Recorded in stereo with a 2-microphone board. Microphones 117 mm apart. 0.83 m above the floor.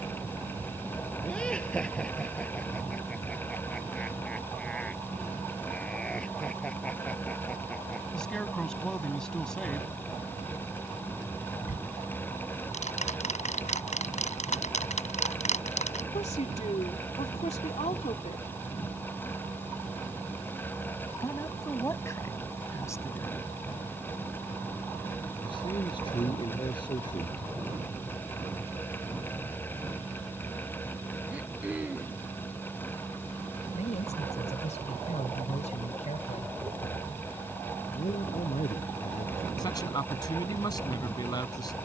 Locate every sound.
1.2 s laughter: 10° left (ahead or behind)
8.1 s a man speaking: 5° left (ahead or behind)
11.6 s ticking: 85° left
16.1 s a woman speaking: 70° left (ahead or behind)
21.2 s a woman speaking: 25° left (ahead or behind)
25.4 s a man speaking: 40° left (ahead or behind)
31.3 s throat clearing: 15° right (ahead or behind)
33.7 s a man speaking: 75° left (ahead or behind)
37.9 s a man speaking: 80° left
39.6 s a man speaking: 35° left (ahead or behind)